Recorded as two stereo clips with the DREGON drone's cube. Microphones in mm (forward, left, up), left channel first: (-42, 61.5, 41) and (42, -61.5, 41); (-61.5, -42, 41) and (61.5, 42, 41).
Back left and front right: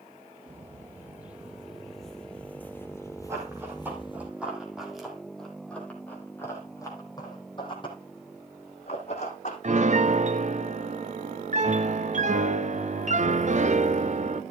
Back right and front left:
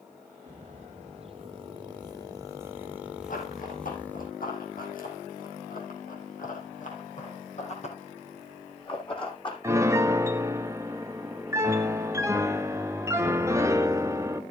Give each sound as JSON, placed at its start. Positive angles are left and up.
{"t": 0.5, "sound": "footsteps", "azimuth_deg": 15, "distance_m": 2.0}
{"t": 3.3, "sound": "running footsteps", "azimuth_deg": -125, "distance_m": 4.0}
{"t": 9.6, "sound": "a piano", "azimuth_deg": -35, "distance_m": 0.9}